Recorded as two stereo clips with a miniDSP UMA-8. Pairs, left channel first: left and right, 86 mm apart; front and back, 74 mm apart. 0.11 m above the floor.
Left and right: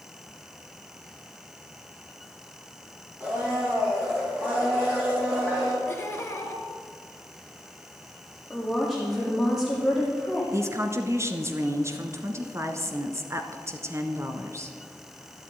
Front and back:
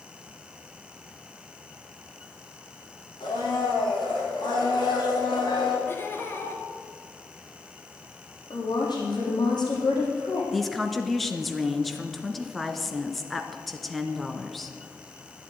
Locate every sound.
3.2 s a blender: 15° right, 7 m
5.9 s laughter: 40° left, 2.5 m
8.5 s a woman speaking: straight ahead, 5 m
10.5 s a woman speaking: 85° right, 1.3 m